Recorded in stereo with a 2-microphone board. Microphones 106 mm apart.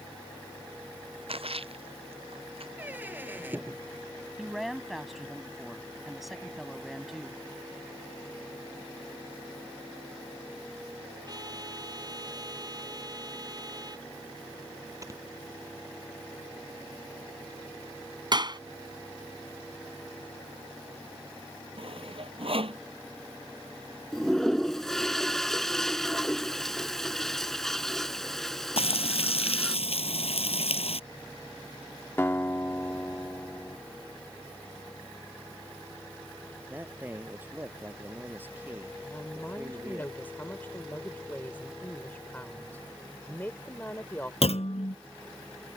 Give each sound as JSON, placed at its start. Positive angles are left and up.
{"t": 1.3, "sound": "a splash", "side_deg": -65}
{"t": 2.8, "sound": "a squeak", "side_deg": -15}
{"t": 4.4, "sound": "a woman speaking", "side_deg": 0}
{"t": 11.3, "sound": "a trumpet", "side_deg": -40}
{"t": 15.0, "sound": "snoring", "side_deg": -30}
{"t": 18.3, "sound": "a clap", "side_deg": -45}
{"t": 21.8, "sound": "sawing", "side_deg": -60}
{"t": 24.1, "sound": "a toilet flushing", "side_deg": 5}
{"t": 28.8, "sound": "frying", "side_deg": 65}
{"t": 32.2, "sound": "a guitar", "side_deg": 20}
{"t": 36.7, "sound": "a man speaking", "side_deg": -20}
{"t": 39.1, "sound": "a woman speaking", "side_deg": 20}
{"t": 44.4, "sound": "a clunk", "side_deg": 75}